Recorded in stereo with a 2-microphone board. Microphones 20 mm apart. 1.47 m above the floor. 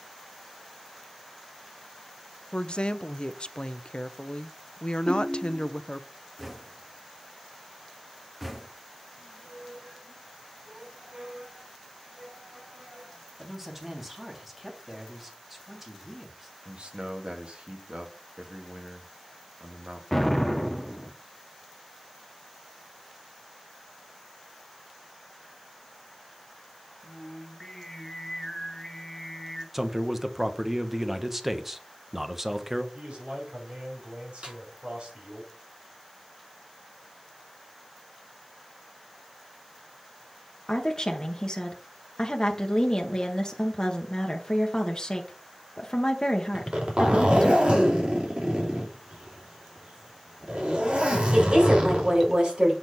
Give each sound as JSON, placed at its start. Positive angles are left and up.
{"t": 2.5, "sound": "a woman speaking", "side_deg": 65, "distance_m": 0.5}
{"t": 5.1, "sound": "a ringtone", "side_deg": 25, "distance_m": 1.0}
{"t": 6.4, "sound": "knocking", "side_deg": -10, "distance_m": 1.5}
{"t": 9.2, "sound": "a squeak", "side_deg": -65, "distance_m": 5.0}
{"t": 13.4, "sound": "a man speaking", "side_deg": -10, "distance_m": 2.5}
{"t": 16.6, "sound": "a man speaking", "side_deg": -70, "distance_m": 1.8}
{"t": 20.1, "sound": "an explosion", "side_deg": 10, "distance_m": 1.1}
{"t": 27.0, "sound": "singing", "side_deg": 25, "distance_m": 1.7}
{"t": 29.7, "sound": "a man speaking", "side_deg": -15, "distance_m": 1.1}
{"t": 32.9, "sound": "a man speaking", "side_deg": -90, "distance_m": 5.0}
{"t": 34.4, "sound": "a snare drum", "side_deg": -80, "distance_m": 4.0}
{"t": 40.7, "sound": "a woman speaking", "side_deg": 35, "distance_m": 1.1}
{"t": 46.5, "sound": "a zipper", "side_deg": -80, "distance_m": 3.0}
{"t": 51.3, "sound": "a woman speaking", "side_deg": -60, "distance_m": 6.0}